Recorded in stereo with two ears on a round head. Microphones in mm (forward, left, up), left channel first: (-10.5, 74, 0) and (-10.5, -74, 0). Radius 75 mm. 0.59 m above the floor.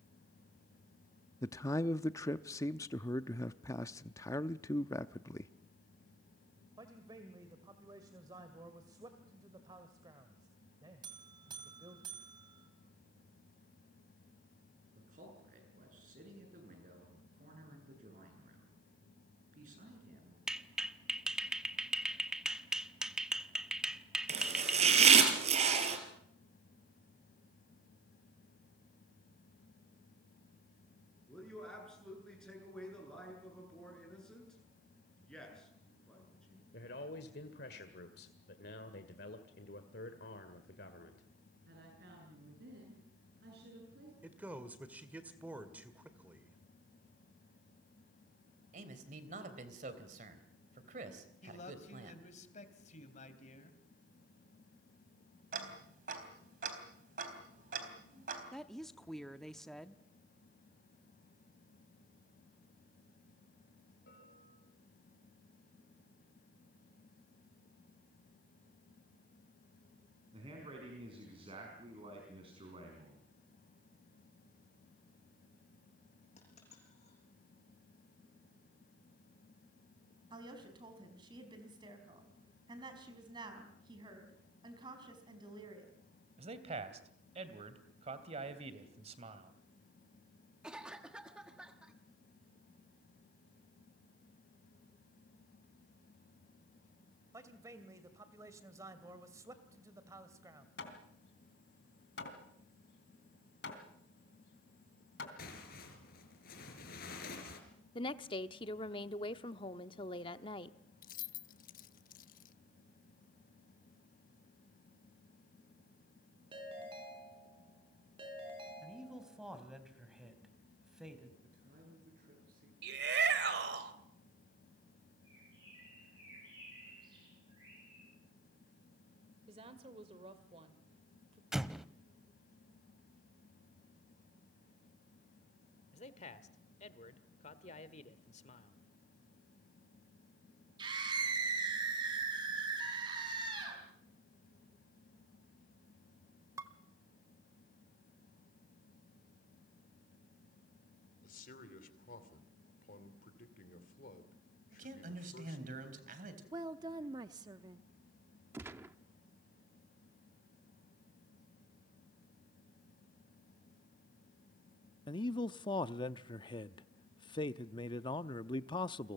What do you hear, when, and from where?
1.4 s a man speaking: 20° left (ahead or behind), 0.6 m
6.8 s a man speaking: 25° right (ahead or behind), 2 m
11.0 s a buzzer: 30° right (ahead or behind), 2.5 m
14.9 s a man speaking: 50° right (ahead or behind), 8.5 m
20.5 s a clap: 5° right (ahead or behind), 1.1 m
24.3 s chopping: 40° right (ahead or behind), 3.5 m
31.3 s a man speaking: 5° left (ahead or behind), 8 m
36.7 s a man speaking: 70° left (ahead or behind), 2.0 m
41.7 s a woman speaking: 75° right (ahead or behind), 7.5 m
44.2 s a man speaking: 10° right (ahead or behind), 2.0 m
48.7 s a man speaking: 45° right (ahead or behind), 3.5 m
51.4 s a man speaking: 45° left (ahead or behind), 3 m
55.5 s ticking: 50° right (ahead or behind), 4 m
58.5 s a woman speaking: 5° left (ahead or behind), 0.8 m
64.1 s a bell: 70° left (ahead or behind), 5 m
70.3 s a man speaking: 35° right (ahead or behind), 5 m
76.4 s a dropped coin: 40° left (ahead or behind), 8.5 m
80.3 s a woman speaking: 25° right (ahead or behind), 5 m
86.4 s a man speaking: 40° right (ahead or behind), 2.5 m
90.6 s a cough: 5° right (ahead or behind), 1.3 m
97.3 s a man speaking: 20° right (ahead or behind), 2.5 m
100.8 s hammering: 70° left (ahead or behind), 3.5 m
105.4 s tearing paper: 60° left (ahead or behind), 5 m
108.0 s a woman speaking: 30° left (ahead or behind), 1.0 m
111.0 s keys jangling: 55° left (ahead or behind), 0.7 m
116.5 s a ringtone: 30° right (ahead or behind), 5 m
118.8 s a man speaking: 5° right (ahead or behind), 3.5 m
121.4 s a man speaking: 60° right (ahead or behind), 8.5 m
122.8 s a shout: 70° right (ahead or behind), 2.5 m
125.2 s a bird: 30° right (ahead or behind), 8 m
129.5 s a woman speaking: 35° right (ahead or behind), 2 m
131.5 s an explosion: 5° right (ahead or behind), 0.8 m
135.9 s a man speaking: 45° left (ahead or behind), 1.6 m
140.8 s a scream: 25° right (ahead or behind), 6 m
146.6 s dishes clattering: 20° right (ahead or behind), 1.4 m
151.2 s a man speaking: 55° left (ahead or behind), 2.5 m
154.7 s a man speaking: 55° right (ahead or behind), 3.5 m
156.5 s a woman speaking: 25° right (ahead or behind), 0.7 m
158.5 s a gunshot: 15° right (ahead or behind), 0.7 m
165.1 s a man speaking: 30° left (ahead or behind), 0.6 m